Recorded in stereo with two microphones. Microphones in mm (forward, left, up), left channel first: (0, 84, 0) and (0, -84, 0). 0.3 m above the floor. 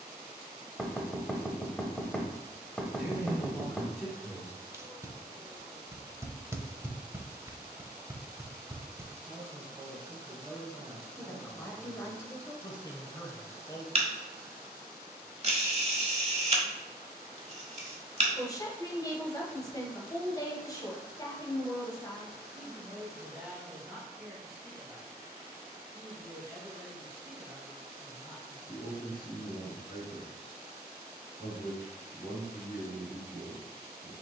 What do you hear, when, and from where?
0.8 s knocking: 5° left (ahead or behind), 0.7 m
2.9 s a man speaking: 15° right (ahead or behind), 1.9 m
4.7 s tape being pulled: 15° right (ahead or behind), 0.6 m
9.2 s a man speaking: 25° right (ahead or behind), 2 m
11.2 s a woman speaking: 15° left (ahead or behind), 0.9 m
12.6 s a man speaking: 25° left (ahead or behind), 1.0 m
13.9 s a camera shutter: 40° right (ahead or behind), 1.0 m
18.4 s a woman speaking: 20° left (ahead or behind), 1.2 m
22.5 s a man speaking: centre (ahead or behind), 2.0 m
28.7 s a man speaking: 25° right (ahead or behind), 2 m